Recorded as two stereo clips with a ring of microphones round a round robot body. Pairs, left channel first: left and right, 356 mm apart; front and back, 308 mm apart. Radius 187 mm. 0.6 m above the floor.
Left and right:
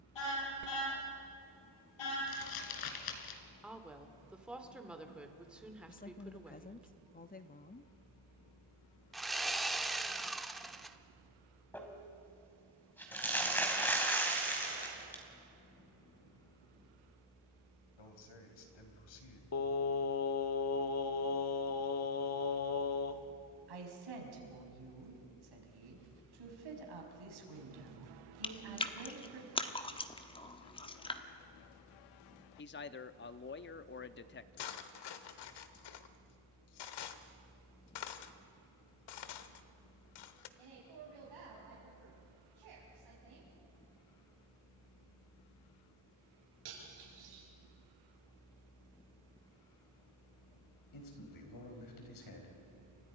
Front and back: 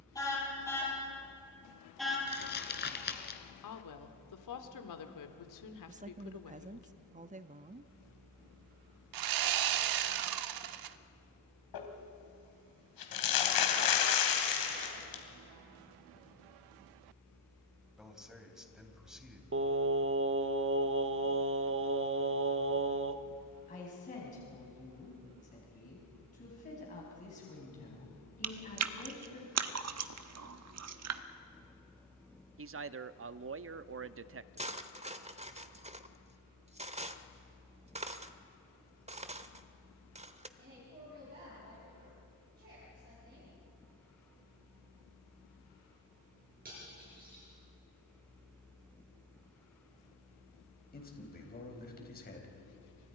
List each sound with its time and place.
0.1 s a car horn: 80° left, 9 m; by 2.2 s 90° left, 8 m
2.3 s crumpling: 55° left, 2.0 m
3.6 s a woman speaking: 5° right, 2 m
5.9 s a woman speaking: 135° left, 0.8 m
9.1 s sawing: straight behind, 0.8 m
11.7 s crumpling: 5° left, 3 m
18.0 s a man speaking: 90° left, 3.5 m
19.5 s singing: 130° left, 1.0 m
23.7 s a woman speaking: 70° right, 5 m
28.4 s chewing: 165° left, 1.1 m
32.6 s a man speaking: 145° left, 0.8 m
34.6 s cutlery clinking: 110° left, 1.1 m
40.6 s a woman speaking: 115° right, 5 m
46.6 s cutlery clinking: 115° right, 7.5 m
50.9 s a man speaking: 60° left, 4.5 m